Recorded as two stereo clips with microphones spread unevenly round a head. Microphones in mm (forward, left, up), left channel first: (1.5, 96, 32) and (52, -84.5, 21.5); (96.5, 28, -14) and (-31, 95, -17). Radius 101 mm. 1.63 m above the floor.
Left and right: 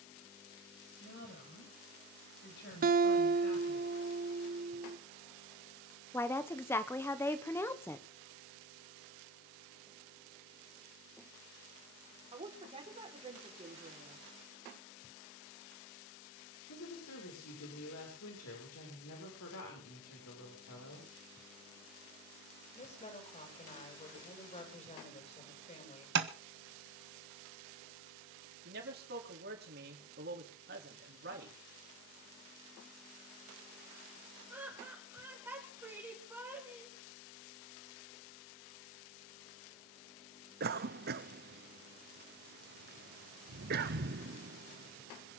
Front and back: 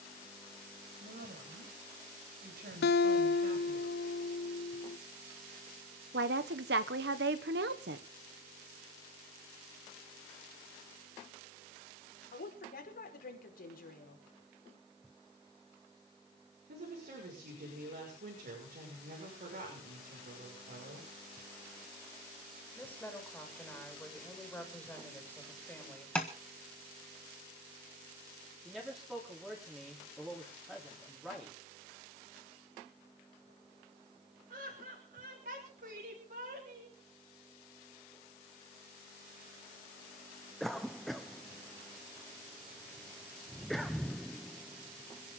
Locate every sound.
1.0 s a woman speaking: 145° left, 7 m
2.8 s a guitar: 30° right, 0.6 m
6.1 s a woman speaking: 175° right, 1.2 m
12.3 s a woman speaking: 10° right, 5.5 m
16.7 s a woman speaking: 125° left, 6.5 m
22.7 s a woman speaking: 50° left, 7 m
26.1 s tapping: 110° right, 1.3 m
28.6 s a man speaking: 120° right, 4.5 m
34.5 s laughter: 155° right, 3.5 m
40.6 s a cough: 115° right, 0.9 m